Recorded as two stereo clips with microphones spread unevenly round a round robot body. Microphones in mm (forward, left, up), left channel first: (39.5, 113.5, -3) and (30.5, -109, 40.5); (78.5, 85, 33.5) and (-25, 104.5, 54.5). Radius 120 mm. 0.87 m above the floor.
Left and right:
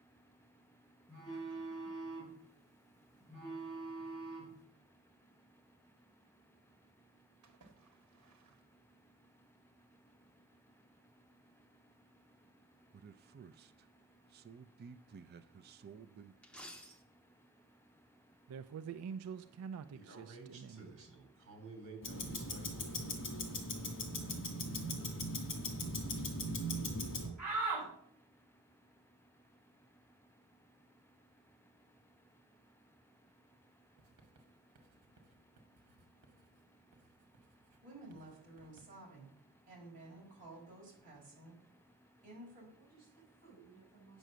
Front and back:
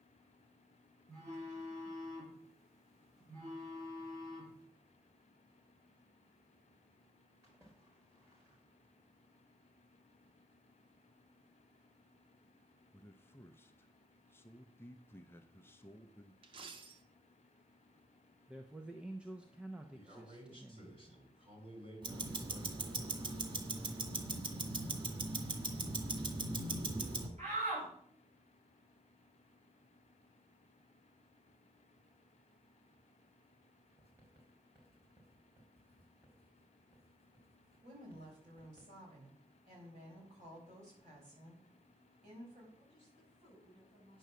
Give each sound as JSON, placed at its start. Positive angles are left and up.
{"t": 1.1, "sound": "a phone buzzing", "azimuth_deg": -175, "distance_m": 6.0}
{"t": 7.4, "sound": "a splash", "azimuth_deg": -115, "distance_m": 1.9}
{"t": 12.9, "sound": "a man speaking", "azimuth_deg": -55, "distance_m": 0.5}
{"t": 16.4, "sound": "a dropped coin", "azimuth_deg": 180, "distance_m": 0.5}
{"t": 18.5, "sound": "a man speaking", "azimuth_deg": -100, "distance_m": 0.5}
{"t": 19.9, "sound": "a man speaking", "azimuth_deg": -130, "distance_m": 3.0}
{"t": 22.0, "sound": "ticking", "azimuth_deg": 135, "distance_m": 1.9}
{"t": 27.4, "sound": "a shout", "azimuth_deg": 175, "distance_m": 6.5}
{"t": 34.0, "sound": "writing", "azimuth_deg": -115, "distance_m": 2.0}
{"t": 37.8, "sound": "a woman speaking", "azimuth_deg": -155, "distance_m": 4.0}
{"t": 42.8, "sound": "a woman speaking", "azimuth_deg": -145, "distance_m": 6.5}